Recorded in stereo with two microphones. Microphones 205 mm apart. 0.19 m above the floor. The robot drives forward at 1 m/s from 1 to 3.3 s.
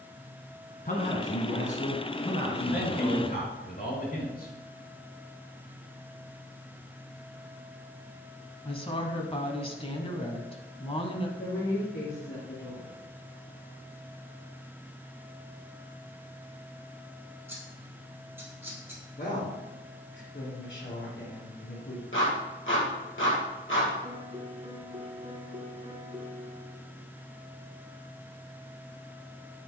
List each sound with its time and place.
0.8 s a man speaking: 40° left (ahead or behind), 1.3 m; by 3.4 s 20° left (ahead or behind), 2.5 m
2.6 s a man speaking: 55° left (ahead or behind), 3 m; by 4.5 s 45° left (ahead or behind), 3.5 m
8.7 s a woman speaking: 30° left (ahead or behind), 1.1 m
11.4 s a woman speaking: 60° left (ahead or behind), 3.5 m
17.5 s scissors: 10° right (ahead or behind), 4 m
19.2 s a woman speaking: 60° left (ahead or behind), 3.5 m
22.1 s a clap: 75° left (ahead or behind), 3.5 m
24.0 s a piano: 30° right (ahead or behind), 1.5 m